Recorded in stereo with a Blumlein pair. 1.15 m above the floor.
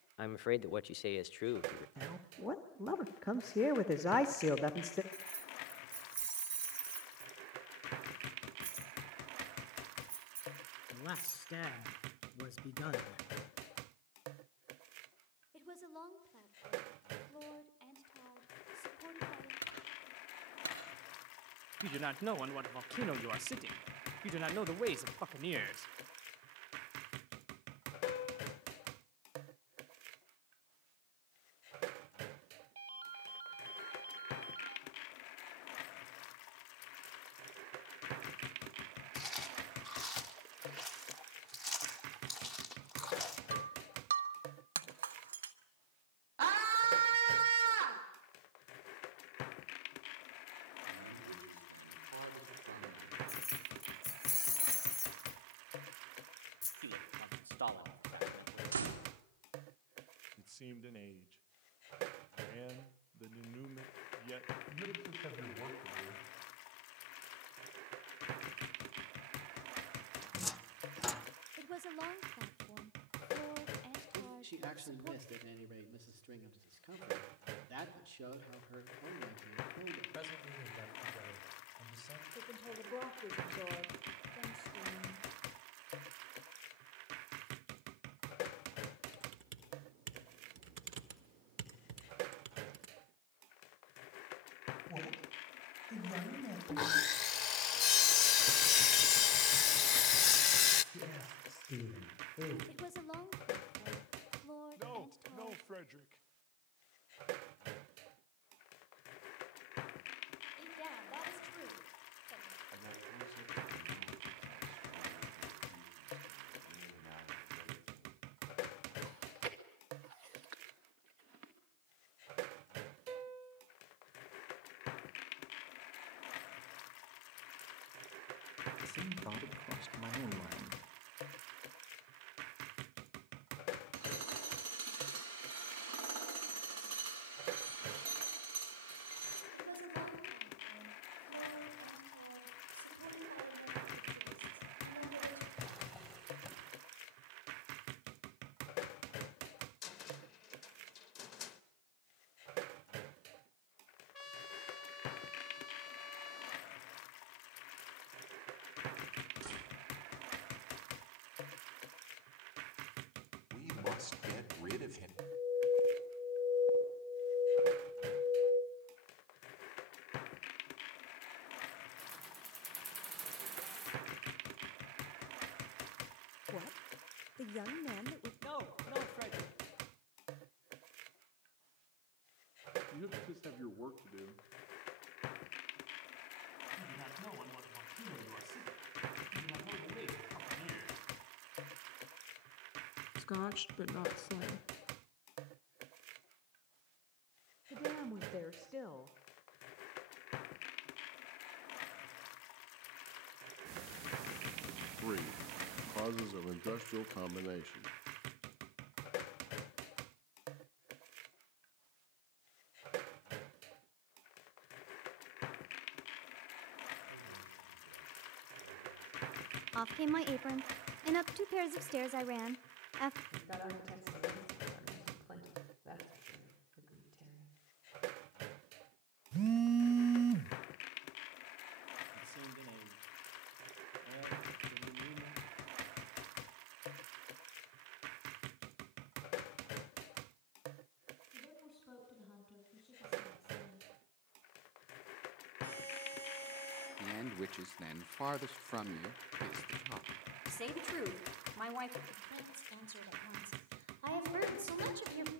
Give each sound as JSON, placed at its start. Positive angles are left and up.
{"t": 0.2, "sound": "a man speaking", "azimuth_deg": 40, "distance_m": 0.6}
{"t": 2.0, "sound": "a man speaking", "azimuth_deg": 5, "distance_m": 1.7}
{"t": 5.1, "sound": "keys jangling", "azimuth_deg": -45, "distance_m": 2.5}
{"t": 10.9, "sound": "a man speaking", "azimuth_deg": 35, "distance_m": 1.5}
{"t": 15.5, "sound": "a woman speaking", "azimuth_deg": -20, "distance_m": 3.0}
{"t": 19.6, "sound": "a clunk", "azimuth_deg": -65, "distance_m": 5.0}
{"t": 21.8, "sound": "a man speaking", "azimuth_deg": -30, "distance_m": 0.8}
{"t": 28.0, "sound": "a piano", "azimuth_deg": 55, "distance_m": 0.8}
{"t": 32.8, "sound": "a ringtone", "azimuth_deg": -60, "distance_m": 2.0}
{"t": 39.1, "sound": "chewing", "azimuth_deg": -5, "distance_m": 2.0}
{"t": 43.5, "sound": "breaking glass", "azimuth_deg": -65, "distance_m": 1.1}
{"t": 46.4, "sound": "a scream", "azimuth_deg": -55, "distance_m": 1.7}
{"t": 50.9, "sound": "a man speaking", "azimuth_deg": -70, "distance_m": 4.0}
{"t": 53.3, "sound": "keys jangling", "azimuth_deg": 0, "distance_m": 4.5}
{"t": 56.8, "sound": "a man speaking", "azimuth_deg": -70, "distance_m": 1.5}
{"t": 58.7, "sound": "a door slam", "azimuth_deg": -65, "distance_m": 2.5}
{"t": 60.4, "sound": "a man speaking", "azimuth_deg": -25, "distance_m": 1.0}
{"t": 64.7, "sound": "a man speaking", "azimuth_deg": 5, "distance_m": 4.0}
{"t": 70.2, "sound": "a cupboard door", "azimuth_deg": 5, "distance_m": 0.5}
{"t": 71.6, "sound": "a woman speaking", "azimuth_deg": -35, "distance_m": 0.8}
{"t": 74.1, "sound": "a man speaking", "azimuth_deg": -40, "distance_m": 3.5}
{"t": 80.1, "sound": "a man speaking", "azimuth_deg": 0, "distance_m": 5.0}
{"t": 82.3, "sound": "a woman speaking", "azimuth_deg": 15, "distance_m": 5.0}
{"t": 89.1, "sound": "typing on a keyboard", "azimuth_deg": -40, "distance_m": 1.6}
{"t": 94.9, "sound": "a woman speaking", "azimuth_deg": 5, "distance_m": 6.5}
{"t": 96.7, "sound": "sawing", "azimuth_deg": 25, "distance_m": 1.0}
{"t": 100.9, "sound": "a man speaking", "azimuth_deg": 15, "distance_m": 5.0}
{"t": 102.7, "sound": "a woman speaking", "azimuth_deg": 5, "distance_m": 1.3}
{"t": 104.8, "sound": "a man speaking", "azimuth_deg": 0, "distance_m": 0.9}
{"t": 110.6, "sound": "a woman speaking", "azimuth_deg": 5, "distance_m": 4.5}
{"t": 112.7, "sound": "a man speaking", "azimuth_deg": -40, "distance_m": 7.5}
{"t": 119.0, "sound": "chewing", "azimuth_deg": -40, "distance_m": 1.8}
{"t": 123.1, "sound": "a piano", "azimuth_deg": -30, "distance_m": 1.0}
{"t": 128.8, "sound": "a man speaking", "azimuth_deg": 0, "distance_m": 2.5}
{"t": 133.9, "sound": "hammering", "azimuth_deg": -50, "distance_m": 4.0}
{"t": 139.5, "sound": "a woman speaking", "azimuth_deg": -70, "distance_m": 6.0}
{"t": 145.6, "sound": "a drawer", "azimuth_deg": 5, "distance_m": 4.5}
{"t": 149.8, "sound": "a cupboard door", "azimuth_deg": 25, "distance_m": 1.0}
{"t": 154.1, "sound": "a trumpet", "azimuth_deg": -10, "distance_m": 3.5}
{"t": 159.4, "sound": "a door slam", "azimuth_deg": -30, "distance_m": 2.5}
{"t": 163.5, "sound": "a man speaking", "azimuth_deg": -30, "distance_m": 3.5}
{"t": 165.2, "sound": "an alarm", "azimuth_deg": -40, "distance_m": 6.0}
{"t": 172.0, "sound": "keys jangling", "azimuth_deg": -15, "distance_m": 0.6}
{"t": 176.5, "sound": "a woman speaking", "azimuth_deg": 35, "distance_m": 0.8}
{"t": 178.4, "sound": "a man speaking", "azimuth_deg": -25, "distance_m": 3.5}
{"t": 182.9, "sound": "a man speaking", "azimuth_deg": -15, "distance_m": 2.0}
{"t": 186.8, "sound": "a man speaking", "azimuth_deg": 0, "distance_m": 9.5}
{"t": 193.2, "sound": "a woman speaking", "azimuth_deg": 40, "distance_m": 1.3}
{"t": 197.7, "sound": "a woman speaking", "azimuth_deg": 10, "distance_m": 1.7}
{"t": 203.7, "sound": "ticking", "azimuth_deg": -35, "distance_m": 1.5}
{"t": 205.0, "sound": "a man speaking", "azimuth_deg": -30, "distance_m": 1.1}
{"t": 217.1, "sound": "a man speaking", "azimuth_deg": -65, "distance_m": 6.5}
{"t": 219.8, "sound": "a woman speaking", "azimuth_deg": -30, "distance_m": 0.7}
{"t": 223.3, "sound": "a woman speaking", "azimuth_deg": -15, "distance_m": 5.5}
{"t": 229.3, "sound": "a phone buzzing", "azimuth_deg": -35, "distance_m": 1.0}
{"t": 232.1, "sound": "a man speaking", "azimuth_deg": -50, "distance_m": 2.0}
{"t": 241.3, "sound": "a woman speaking", "azimuth_deg": 5, "distance_m": 8.0}
{"t": 245.6, "sound": "a buzzer", "azimuth_deg": -50, "distance_m": 8.0}
{"t": 247.0, "sound": "a man speaking", "azimuth_deg": -10, "distance_m": 0.8}
{"t": 250.5, "sound": "a woman speaking", "azimuth_deg": -15, "distance_m": 3.5}
{"t": 252.1, "sound": "a woman speaking", "azimuth_deg": -55, "distance_m": 5.0}